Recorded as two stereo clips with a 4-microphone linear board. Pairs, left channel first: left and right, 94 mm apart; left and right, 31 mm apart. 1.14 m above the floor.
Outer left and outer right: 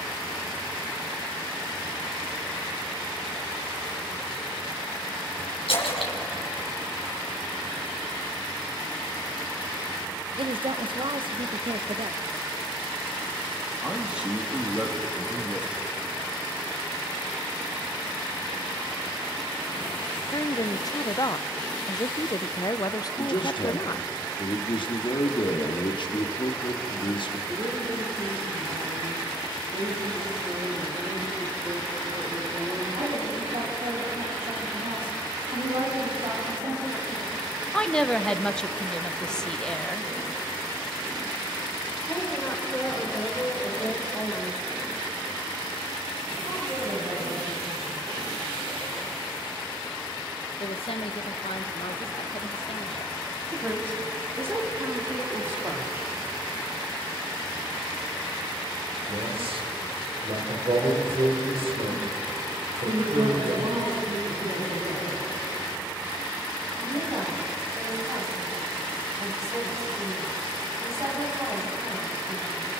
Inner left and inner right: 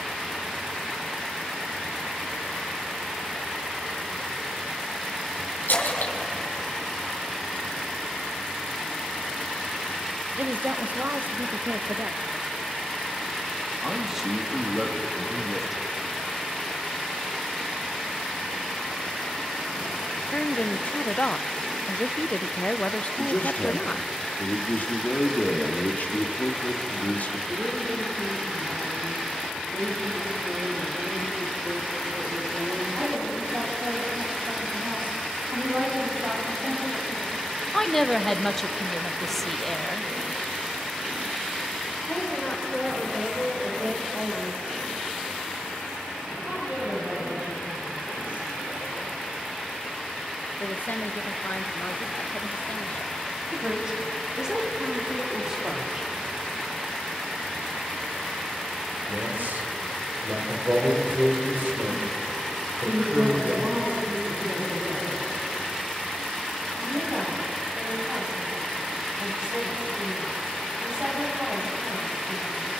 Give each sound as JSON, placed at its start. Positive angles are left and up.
{"t": 5.7, "sound": "a splash", "side_deg": 80, "distance_m": 3.5}
{"t": 10.4, "sound": "a woman speaking", "side_deg": -65, "distance_m": 0.8}
{"t": 13.8, "sound": "a man speaking", "side_deg": -15, "distance_m": 2.5}
{"t": 20.3, "sound": "a woman speaking", "side_deg": 45, "distance_m": 0.5}
{"t": 23.2, "sound": "a man speaking", "side_deg": 60, "distance_m": 1.7}
{"t": 27.5, "sound": "a woman speaking", "side_deg": -75, "distance_m": 4.5}
{"t": 33.0, "sound": "a woman speaking", "side_deg": -85, "distance_m": 9.5}
{"t": 37.7, "sound": "a woman speaking", "side_deg": 10, "distance_m": 0.9}
{"t": 42.1, "sound": "a woman speaking", "side_deg": 20, "distance_m": 4.0}
{"t": 46.4, "sound": "a woman speaking", "side_deg": -60, "distance_m": 7.0}
{"t": 50.6, "sound": "a woman speaking", "side_deg": 80, "distance_m": 0.9}
{"t": 53.5, "sound": "a woman speaking", "side_deg": -25, "distance_m": 3.5}
{"t": 59.1, "sound": "a man speaking", "side_deg": -80, "distance_m": 3.5}
{"t": 62.8, "sound": "a woman speaking", "side_deg": -75, "distance_m": 10.0}
{"t": 66.8, "sound": "a woman speaking", "side_deg": -35, "distance_m": 7.0}